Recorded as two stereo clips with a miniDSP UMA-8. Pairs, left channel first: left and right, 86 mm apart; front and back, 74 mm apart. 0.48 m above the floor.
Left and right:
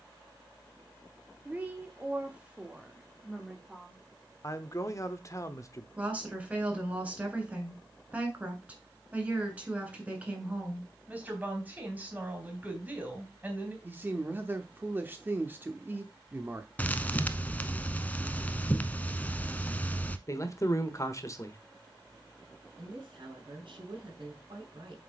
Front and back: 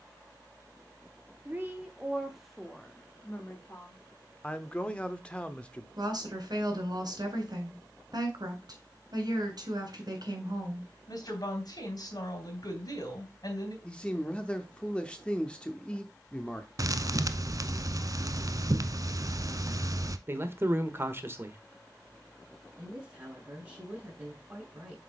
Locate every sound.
1.4 s a woman speaking: 145° right, 1.5 m; by 4.0 s 10° right, 1.5 m
4.4 s a man speaking: 65° left, 0.8 m
6.0 s a woman speaking: 160° right, 3.5 m
11.1 s a woman speaking: 20° right, 2.5 m
13.8 s a man speaking: 60° right, 0.8 m
16.8 s a thud: 155° left, 0.6 m
20.3 s a man speaking: 130° left, 1.1 m
22.8 s a woman speaking: 105° right, 4 m